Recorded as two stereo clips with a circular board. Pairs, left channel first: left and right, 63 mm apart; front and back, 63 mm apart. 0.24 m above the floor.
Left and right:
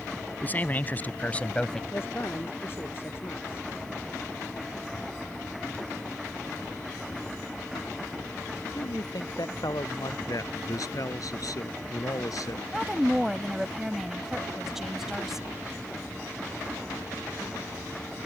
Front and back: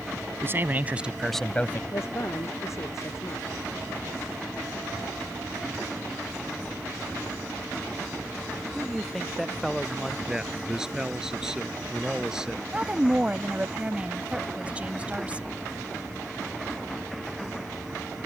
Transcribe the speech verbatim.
We save an interested person both in... This time, we saved six months. Who do you think that fellow Mark that this fellow's of you know it's a... Rather more than a repairman and clerk was James Darcy.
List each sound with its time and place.
0.4 s a man speaking: 145° left; by 1.8 s 15° left
1.9 s a woman speaking: 40° left
8.8 s a man speaking: 90° left
10.3 s a man speaking: 100° left
12.7 s a woman speaking: 165° right